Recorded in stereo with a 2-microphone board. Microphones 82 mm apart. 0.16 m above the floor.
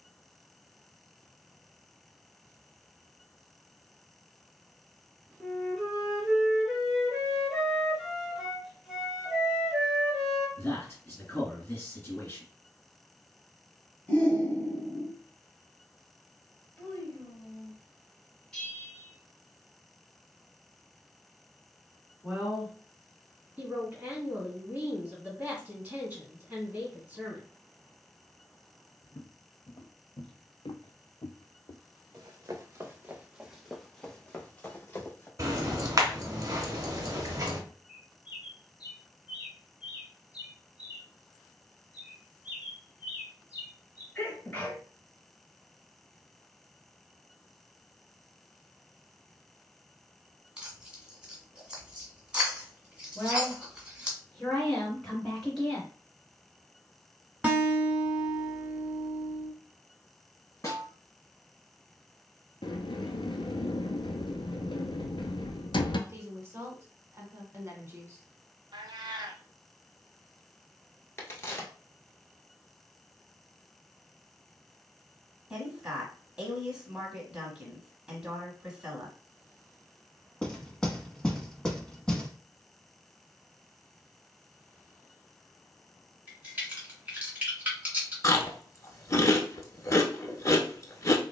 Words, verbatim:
That is the core of this situation. Well, he wrote annually reams of the best intentions and vapid sermons. Well, here I am, come back again. Season with salt, pepper, and lemon juice. Hetty Scott, alias Margaret Duncans, and daughter Priscilla.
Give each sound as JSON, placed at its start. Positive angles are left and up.
{"t": 5.4, "sound": "a flute", "side_deg": -5, "distance_m": 1.2}
{"t": 10.6, "sound": "a man speaking", "side_deg": 25, "distance_m": 2.5}
{"t": 14.1, "sound": "a shout", "side_deg": 15, "distance_m": 2.0}
{"t": 16.8, "sound": "a child speaking", "side_deg": 15, "distance_m": 1.9}
{"t": 18.5, "sound": "a bell", "side_deg": 10, "distance_m": 2.0}
{"t": 22.2, "sound": "a woman speaking", "side_deg": -5, "distance_m": 2.0}
{"t": 23.6, "sound": "a woman speaking", "side_deg": -20, "distance_m": 1.8}
{"t": 29.0, "sound": "footsteps", "side_deg": 45, "distance_m": 1.3}
{"t": 32.1, "sound": "running footsteps", "side_deg": -50, "distance_m": 1.1}
{"t": 35.4, "sound": "ticking", "side_deg": -45, "distance_m": 1.0}
{"t": 37.9, "sound": "a bird", "side_deg": -15, "distance_m": 2.0}
{"t": 44.1, "sound": "a sneeze", "side_deg": 20, "distance_m": 2.5}
{"t": 50.6, "sound": "tearing paper", "side_deg": -15, "distance_m": 1.7}
{"t": 53.1, "sound": "a woman speaking", "side_deg": 5, "distance_m": 1.9}
{"t": 57.4, "sound": "a guitar", "side_deg": -20, "distance_m": 1.0}
{"t": 60.6, "sound": "a snare drum", "side_deg": 35, "distance_m": 1.5}
{"t": 62.6, "sound": "a sliding door", "side_deg": 75, "distance_m": 0.5}
{"t": 66.1, "sound": "a woman speaking", "side_deg": -30, "distance_m": 1.2}
{"t": 68.7, "sound": "a cat meowing", "side_deg": -65, "distance_m": 0.7}
{"t": 71.2, "sound": "a crack", "side_deg": 30, "distance_m": 1.1}
{"t": 75.5, "sound": "a woman speaking", "side_deg": -15, "distance_m": 1.2}
{"t": 80.4, "sound": "knocking", "side_deg": 10, "distance_m": 1.0}
{"t": 86.3, "sound": "a crack", "side_deg": -20, "distance_m": 1.9}
{"t": 88.2, "sound": "chewing", "side_deg": 40, "distance_m": 0.6}